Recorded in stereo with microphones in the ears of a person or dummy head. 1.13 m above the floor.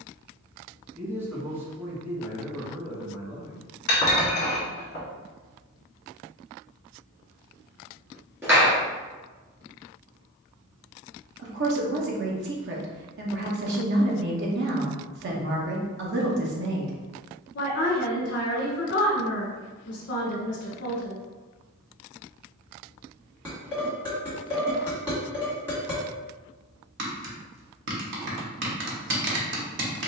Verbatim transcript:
It is the most funny thing I've ever heard of in my life. Of course it was a great secret, and perhaps I should not have named it now, said Margaret, a little dismayed. Why, I had entirely forgotten her, responded Mister Fulton.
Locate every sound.
0.9 s a man speaking: 10° right (ahead or behind), 1.5 m
3.9 s dishes clattering: 50° left (ahead or behind), 1.4 m
8.4 s a clap: 10° right (ahead or behind), 1.7 m
11.4 s a woman speaking: 50° right (ahead or behind), 1.1 m
17.6 s a woman speaking: 55° left (ahead or behind), 1.2 m
23.4 s dishes clattering: 10° right (ahead or behind), 1.6 m
27.0 s tapping: 55° right (ahead or behind), 1.2 m